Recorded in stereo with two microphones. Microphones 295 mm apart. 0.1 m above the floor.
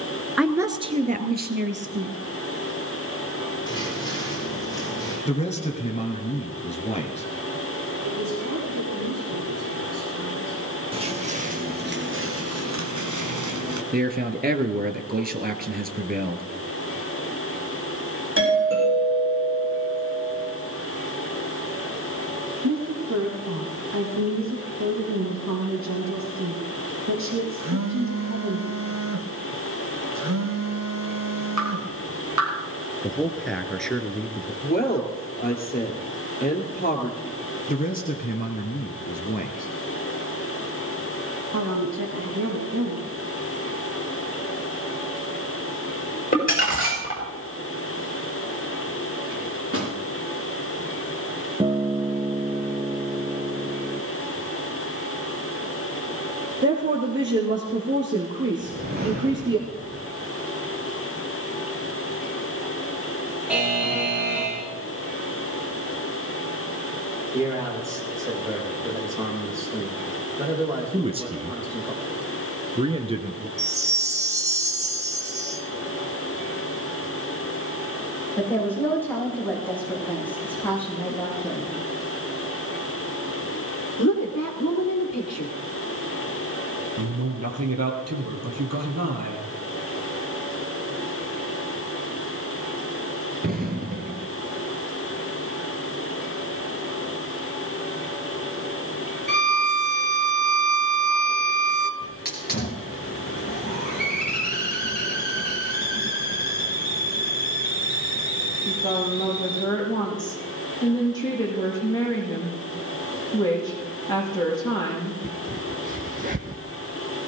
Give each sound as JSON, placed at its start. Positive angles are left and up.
{"t": 0.4, "sound": "a woman speaking", "side_deg": 0, "distance_m": 1.1}
{"t": 3.7, "sound": "footsteps", "side_deg": 15, "distance_m": 8.5}
{"t": 5.2, "sound": "a man speaking", "side_deg": 20, "distance_m": 1.7}
{"t": 8.0, "sound": "a woman speaking", "side_deg": -75, "distance_m": 7.0}
{"t": 10.9, "sound": "footsteps", "side_deg": -20, "distance_m": 3.5}
{"t": 13.9, "sound": "a man speaking", "side_deg": -30, "distance_m": 1.4}
{"t": 18.4, "sound": "a doorbell", "side_deg": -45, "distance_m": 8.0}
{"t": 22.6, "sound": "a woman speaking", "side_deg": -70, "distance_m": 4.5}
{"t": 27.6, "sound": "a phone buzzing", "side_deg": -65, "distance_m": 1.2}
{"t": 31.6, "sound": "dripping", "side_deg": -80, "distance_m": 7.5}
{"t": 33.0, "sound": "a man speaking", "side_deg": 0, "distance_m": 1.3}
{"t": 34.6, "sound": "a woman speaking", "side_deg": 30, "distance_m": 2.5}
{"t": 37.7, "sound": "a man speaking", "side_deg": 30, "distance_m": 1.3}
{"t": 41.5, "sound": "a woman speaking", "side_deg": -65, "distance_m": 4.5}
{"t": 46.3, "sound": "crumpling", "side_deg": 30, "distance_m": 6.0}
{"t": 49.3, "sound": "a microwave", "side_deg": -50, "distance_m": 9.0}
{"t": 51.6, "sound": "a guitar", "side_deg": -15, "distance_m": 0.7}
{"t": 56.6, "sound": "a woman speaking", "side_deg": -40, "distance_m": 2.0}
{"t": 58.6, "sound": "a whoosh", "side_deg": -35, "distance_m": 6.5}
{"t": 63.5, "sound": "a buzzer", "side_deg": -5, "distance_m": 9.0}
{"t": 67.3, "sound": "a man speaking", "side_deg": -10, "distance_m": 4.0}
{"t": 70.9, "sound": "a man speaking", "side_deg": -20, "distance_m": 1.2}
{"t": 73.6, "sound": "a chime", "side_deg": -25, "distance_m": 3.5}
{"t": 78.4, "sound": "a woman speaking", "side_deg": 5, "distance_m": 7.0}
{"t": 84.0, "sound": "a woman speaking", "side_deg": 55, "distance_m": 2.0}
{"t": 87.0, "sound": "a man speaking", "side_deg": -60, "distance_m": 3.0}
{"t": 93.4, "sound": "an explosion", "side_deg": -30, "distance_m": 1.4}
{"t": 99.3, "sound": "a violin", "side_deg": 35, "distance_m": 1.5}
{"t": 102.0, "sound": "a hiss", "side_deg": 30, "distance_m": 3.0}
{"t": 108.7, "sound": "a woman speaking", "side_deg": 15, "distance_m": 6.5}
{"t": 115.2, "sound": "a crack", "side_deg": -30, "distance_m": 0.9}